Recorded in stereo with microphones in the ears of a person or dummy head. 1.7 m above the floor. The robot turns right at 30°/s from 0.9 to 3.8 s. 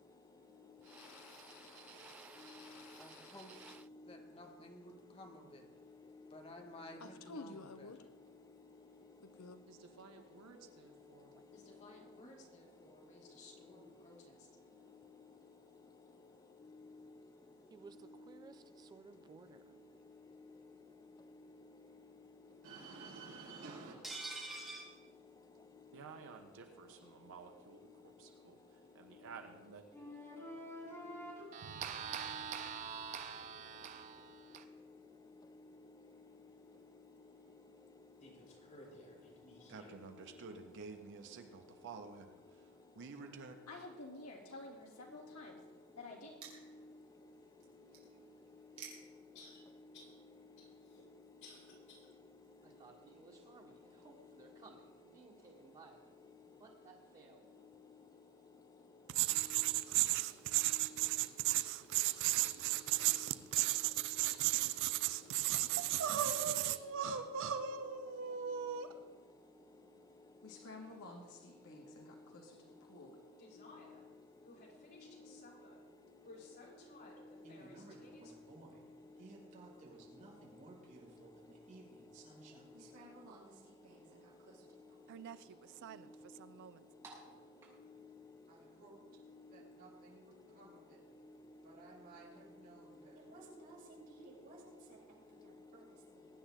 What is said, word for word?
I hoped that nothing would come of it, but I might have told you I would. The cup. His defiant words, therefore. His defiant words, therefore, raised a storm of protest. He was the queerest sort of boarder. The ion differs from the molecule, the corpuscle, and the atom that... Deacons heard there and me. Captain understood and gave me a signal to follow him. We returned... I have been near, telling her several times that I didn't... I thought the English army had hoped for their coming, being taken by them. But that failed. We scrambled along the steep banks and got closer to the pool. Desire, who had finished his supper, grew so tired of the fairies taking his boy. He had thought there was nothing more beautiful than the evening sunshine. We scrambled along the steep banks and got closer to the pool. Our nephew was silent for some moments. I hoped that nothing would come of it, but I might have known that. It wasn't us, indeed. It wasn't, said Ephraim earnestly.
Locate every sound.
3.0 s a woman speaking: 10° left (ahead or behind), 2 m; by 8.0 s 35° left (ahead or behind), 2 m
7.0 s a woman speaking: 80° left, 1.1 m
9.7 s a woman speaking: 90° right, 2.5 m
11.5 s a woman speaking: 40° left (ahead or behind), 3 m
17.7 s a woman speaking: 15° right (ahead or behind), 0.6 m
22.6 s a door slam: 65° right (ahead or behind), 5 m
24.0 s dishes clattering: centre (ahead or behind), 3 m
25.9 s a man speaking: 60° right (ahead or behind), 1.3 m
29.9 s a flute: 15° left (ahead or behind), 8 m
31.5 s a clap: 35° right (ahead or behind), 0.9 m
38.2 s a man speaking: 45° left (ahead or behind), 6.5 m
39.7 s a man speaking: 60° right (ahead or behind), 2.0 m
43.7 s a woman speaking: 85° left, 3 m
46.4 s crushing: 30° right (ahead or behind), 5 m
49.4 s a cough: 70° left (ahead or behind), 7.5 m
52.6 s a man speaking: 30° right (ahead or behind), 1.4 m
59.1 s writing: 65° right (ahead or behind), 0.6 m
65.8 s crying: 65° right (ahead or behind), 1.4 m
70.4 s a woman speaking: 70° left (ahead or behind), 2 m
73.4 s a man speaking: 55° left (ahead or behind), 5 m
77.4 s a man speaking: 40° right (ahead or behind), 5.5 m
82.7 s a woman speaking: 80° right, 4.5 m
85.1 s a woman speaking: 60° right (ahead or behind), 0.7 m
87.0 s typing on a keyboard: 15° right (ahead or behind), 7.5 m
88.5 s a woman speaking: 45° right (ahead or behind), 5.5 m
93.2 s a woman speaking: 45° right (ahead or behind), 7.5 m